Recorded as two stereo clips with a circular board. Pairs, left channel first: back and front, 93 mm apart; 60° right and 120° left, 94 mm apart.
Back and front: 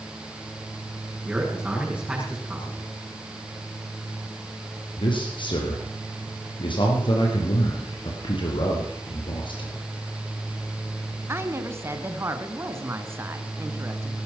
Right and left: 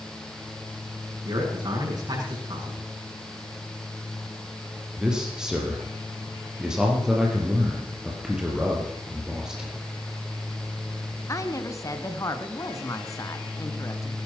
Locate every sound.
1.2 s a man speaking: 75° left, 6.5 m
5.0 s a man speaking: 155° right, 3.5 m
11.3 s a woman speaking: 40° right, 1.4 m